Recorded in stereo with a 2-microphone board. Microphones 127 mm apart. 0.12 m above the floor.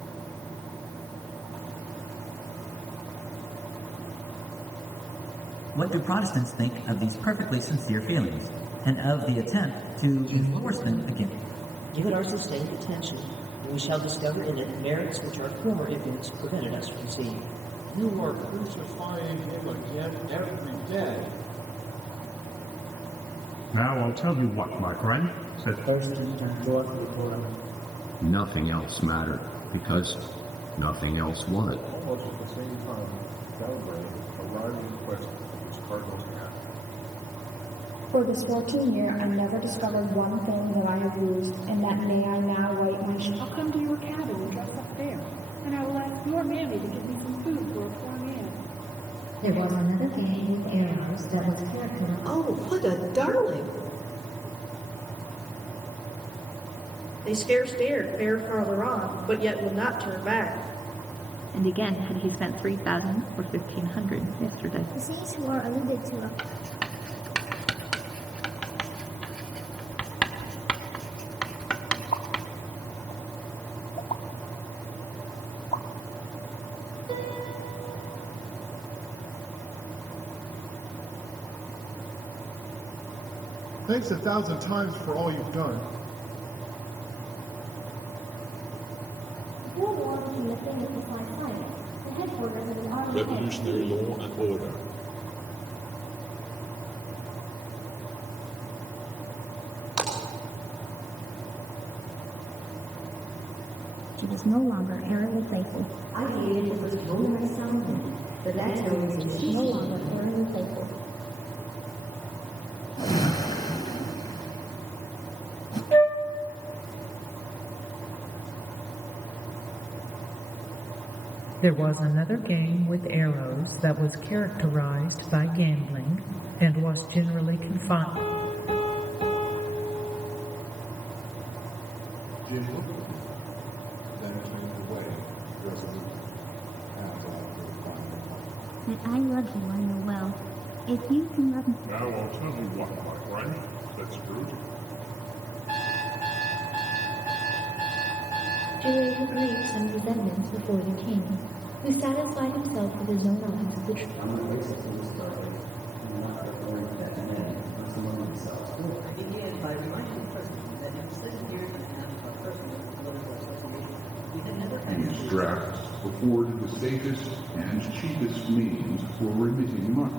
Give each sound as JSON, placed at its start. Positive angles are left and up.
{"t": 5.8, "sound": "a man speaking", "side_deg": 20, "distance_m": 1.8}
{"t": 10.3, "sound": "a man speaking", "side_deg": -40, "distance_m": 4.5}
{"t": 11.9, "sound": "a man speaking", "side_deg": -45, "distance_m": 4.0}
{"t": 17.9, "sound": "a man speaking", "side_deg": -40, "distance_m": 5.0}
{"t": 23.7, "sound": "a man speaking", "side_deg": 30, "distance_m": 1.4}
{"t": 25.9, "sound": "a man speaking", "side_deg": -70, "distance_m": 5.5}
{"t": 28.2, "sound": "a man speaking", "side_deg": 35, "distance_m": 1.4}
{"t": 31.9, "sound": "a man speaking", "side_deg": -25, "distance_m": 4.0}
{"t": 38.1, "sound": "a woman speaking", "side_deg": -70, "distance_m": 4.0}
{"t": 43.4, "sound": "a woman speaking", "side_deg": -10, "distance_m": 3.0}
{"t": 49.4, "sound": "a woman speaking", "side_deg": -75, "distance_m": 6.0}
{"t": 52.2, "sound": "a woman speaking", "side_deg": -5, "distance_m": 3.5}
{"t": 57.2, "sound": "a woman speaking", "side_deg": 0, "distance_m": 3.0}
{"t": 61.5, "sound": "a woman speaking", "side_deg": 10, "distance_m": 1.1}
{"t": 65.0, "sound": "a woman speaking", "side_deg": -25, "distance_m": 2.0}
{"t": 66.4, "sound": "writing", "side_deg": 5, "distance_m": 0.9}
{"t": 72.1, "sound": "a pop", "side_deg": 55, "distance_m": 0.6}
{"t": 77.1, "sound": "a piano", "side_deg": -30, "distance_m": 8.5}
{"t": 83.9, "sound": "a man speaking", "side_deg": -30, "distance_m": 1.8}
{"t": 89.6, "sound": "a woman speaking", "side_deg": -45, "distance_m": 5.0}
{"t": 93.1, "sound": "a man speaking", "side_deg": 0, "distance_m": 2.5}
{"t": 100.0, "sound": "a splash", "side_deg": -5, "distance_m": 5.5}
{"t": 104.2, "sound": "a woman speaking", "side_deg": -20, "distance_m": 1.6}
{"t": 106.1, "sound": "a woman speaking", "side_deg": -25, "distance_m": 7.0}
{"t": 109.2, "sound": "a woman speaking", "side_deg": -35, "distance_m": 4.0}
{"t": 113.0, "sound": "a whoosh", "side_deg": 35, "distance_m": 1.3}
{"t": 115.9, "sound": "a flute", "side_deg": 20, "distance_m": 1.9}
{"t": 121.6, "sound": "a woman speaking", "side_deg": 15, "distance_m": 1.7}
{"t": 128.2, "sound": "a piano", "side_deg": -50, "distance_m": 2.5}
{"t": 132.4, "sound": "a man speaking", "side_deg": -45, "distance_m": 5.5}
{"t": 138.9, "sound": "a woman speaking", "side_deg": 0, "distance_m": 1.1}
{"t": 141.8, "sound": "a man speaking", "side_deg": -70, "distance_m": 3.0}
{"t": 145.7, "sound": "an alarm clock", "side_deg": -85, "distance_m": 7.5}
{"t": 148.8, "sound": "a woman speaking", "side_deg": 10, "distance_m": 2.5}
{"t": 154.2, "sound": "a man speaking", "side_deg": -70, "distance_m": 7.0}
{"t": 159.0, "sound": "a man speaking", "side_deg": -30, "distance_m": 8.5}
{"t": 164.9, "sound": "a man speaking", "side_deg": 10, "distance_m": 8.0}